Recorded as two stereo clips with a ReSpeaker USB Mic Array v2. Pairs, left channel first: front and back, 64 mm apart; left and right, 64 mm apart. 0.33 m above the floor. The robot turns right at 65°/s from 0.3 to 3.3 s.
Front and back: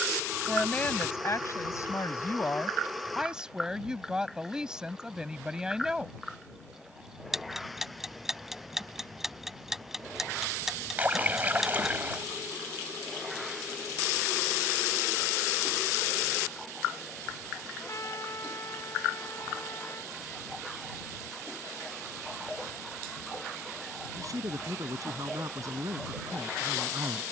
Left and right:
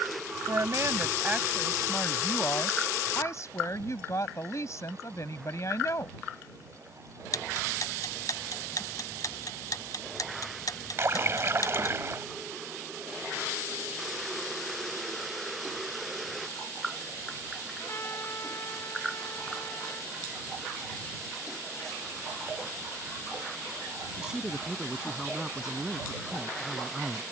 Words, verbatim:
For a man that's actually as smart as you are, I swear you've got the least sense of anybody I know. The seat of the paper which he held up was a lyric of Kent, Long Island.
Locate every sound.
0.5 s a woman speaking: 80° right; by 6.2 s 105° left
7.3 s ticking: 95° left
11.0 s a splash: 120° right
17.8 s a trumpet: 40° left
24.2 s a man speaking: 165° right